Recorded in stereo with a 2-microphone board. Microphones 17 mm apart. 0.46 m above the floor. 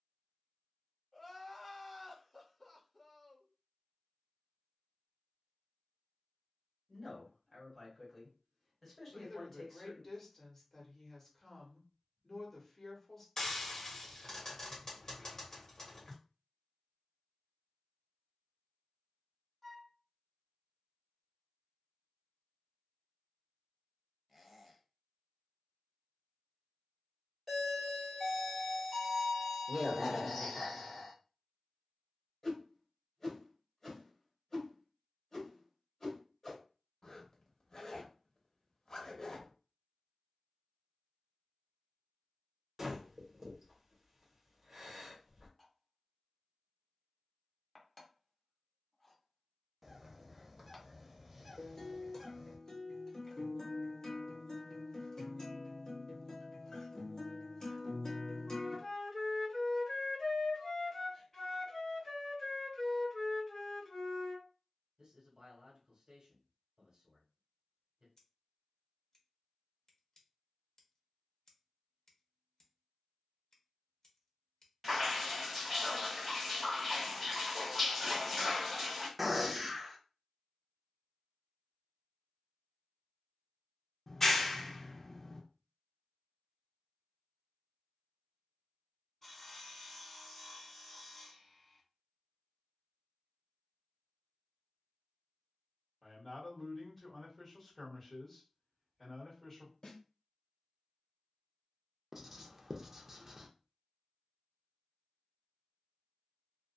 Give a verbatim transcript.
Oh! No, I replied quickly, especially if Neither one the takes great certain. distance that he has come, nor the fearful You don't have to say that. This is a biological station of a sort. If I am not alluding to unofficial skirmishes and unofficial.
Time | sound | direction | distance
1.1 | crying | 10° left (ahead or behind) | 1.2 m
6.9 | a man speaking | 10° left (ahead or behind) | 1.7 m
9.1 | a woman speaking | 20° left (ahead or behind) | 1.2 m
13.4 | frying | 30° left (ahead or behind) | 1.2 m
19.6 | a flute | centre (ahead or behind) | 1.2 m
24.3 | a squeak | 15° right (ahead or behind) | 1.0 m
27.5 | a doorbell | 10° left (ahead or behind) | 1.2 m
32.4 | a whoosh | 25° left (ahead or behind) | 1.3 m
37.0 | a zipper | 40° left (ahead or behind) | 0.8 m
42.8 | breathing | 25° right (ahead or behind) | 1.2 m
45.6 | cutlery clinking | 15° left (ahead or behind) | 0.6 m
49.8 | a bird | 5° right (ahead or behind) | 0.6 m
51.6 | a guitar | 40° left (ahead or behind) | 0.9 m
58.5 | a flute | 15° left (ahead or behind) | 1.9 m
65.0 | a man speaking | 55° right (ahead or behind) | 1.4 m
68.2 | scissors | 35° left (ahead or behind) | 0.7 m
74.8 | dripping | 5° right (ahead or behind) | 1.3 m
79.2 | a gunshot | 10° right (ahead or behind) | 0.6 m
84.1 | a clap | 20° left (ahead or behind) | 0.7 m
89.2 | sawing | 15° left (ahead or behind) | 0.6 m
96.0 | a man speaking | 5° left (ahead or behind) | 1.4 m
99.8 | a snare drum | 60° left (ahead or behind) | 1.2 m
102.1 | writing | 20° right (ahead or behind) | 0.5 m